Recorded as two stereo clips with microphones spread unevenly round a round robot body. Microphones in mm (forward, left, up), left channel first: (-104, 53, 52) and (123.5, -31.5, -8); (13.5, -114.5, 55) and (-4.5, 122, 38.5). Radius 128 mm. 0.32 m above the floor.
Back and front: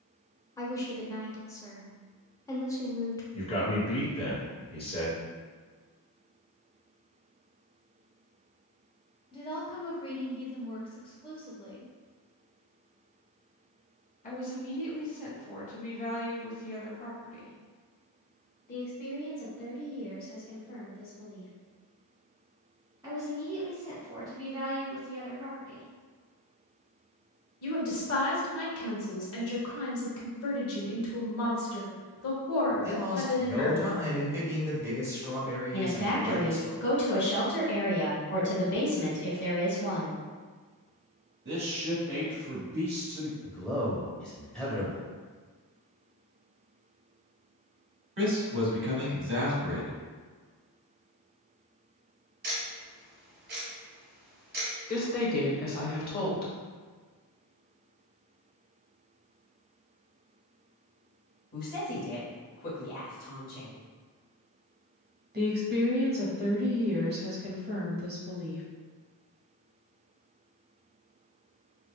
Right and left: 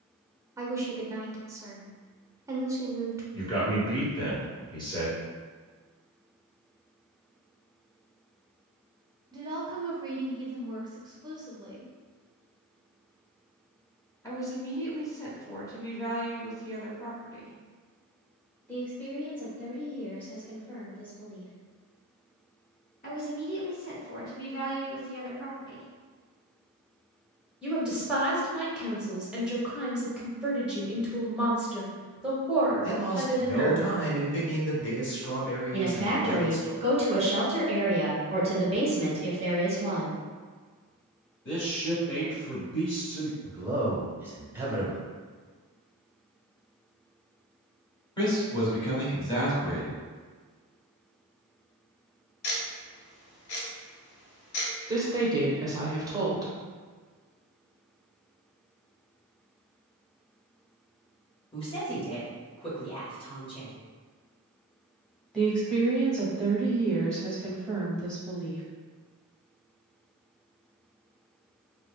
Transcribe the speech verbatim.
I wish you good night, sir, and we'll soon meet. You got me beat then, he said. Did outcome of reading Heathen Works exclusively? I was immediately sent for to be valued with the other property. The experience of thirty years has confirmed this belief. I was immediately sent for to be valued with the other property. You have despised my counsels, and your crimes have converted you into a monster, the horror I of lost heaven and no earth. time in picking the biggest strawberries In a factory, go to a shelter area or to the basement if there is one. This ship ain't for beasts and the glow is inevitable. Chris was becoming exasperated. This they did as I have told. Who says he did? Quickly asked Tom Chang. The experience of thirty years has confirmed this belief.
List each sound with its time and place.
0.6 s a woman speaking: 65° left, 0.8 m
3.3 s a man speaking: 135° right, 1.3 m
9.3 s a woman speaking: 90° left, 0.9 m
14.2 s a woman speaking: 155° right, 1.0 m
18.7 s a woman speaking: 170° right, 1.1 m
23.0 s a woman speaking: 60° right, 1.4 m
27.6 s a woman speaking: 175° left, 1.3 m
32.8 s a man speaking: 80° right, 1.3 m
35.7 s a woman speaking: 130° left, 1.5 m
41.5 s a man speaking: 50° right, 1.8 m
43.4 s a man speaking: 40° left, 1.2 m
48.2 s a man speaking: 15° right, 1.8 m
52.4 s ticking: 75° right, 1.1 m
54.9 s a woman speaking: 135° left, 1.0 m
61.5 s a woman speaking: 150° right, 1.2 m
65.3 s a woman speaking: straight ahead, 1.7 m